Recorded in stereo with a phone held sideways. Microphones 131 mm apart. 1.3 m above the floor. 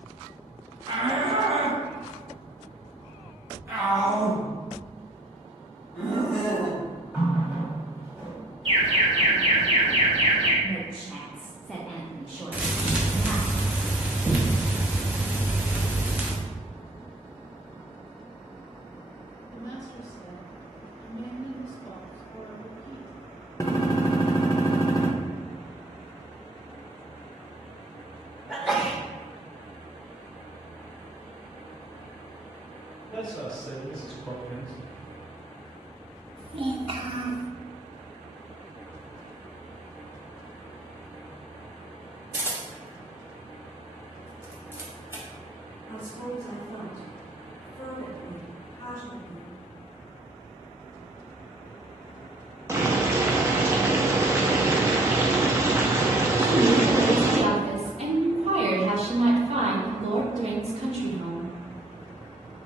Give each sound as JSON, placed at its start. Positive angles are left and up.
{"t": 0.9, "sound": "a shout", "side_deg": -40, "distance_m": 1.1}
{"t": 7.1, "sound": "a running tap", "side_deg": -15, "distance_m": 1.6}
{"t": 8.7, "sound": "an alarm", "side_deg": -45, "distance_m": 1.2}
{"t": 10.6, "sound": "a woman speaking", "side_deg": 0, "distance_m": 0.7}
{"t": 12.5, "sound": "a thud", "side_deg": -10, "distance_m": 0.8}
{"t": 19.5, "sound": "a woman speaking", "side_deg": 25, "distance_m": 0.7}
{"t": 23.6, "sound": "a gunshot", "side_deg": 25, "distance_m": 0.6}
{"t": 28.5, "sound": "a sneeze", "side_deg": 0, "distance_m": 0.9}
{"t": 33.1, "sound": "a man speaking", "side_deg": 5, "distance_m": 1.3}
{"t": 36.4, "sound": "a child speaking", "side_deg": -40, "distance_m": 0.6}
{"t": 42.3, "sound": "a camera shutter", "side_deg": -20, "distance_m": 0.8}
{"t": 45.9, "sound": "a woman speaking", "side_deg": 30, "distance_m": 1.5}
{"t": 52.7, "sound": "boiling", "side_deg": -20, "distance_m": 0.6}
{"t": 56.4, "sound": "a woman speaking", "side_deg": -50, "distance_m": 0.9}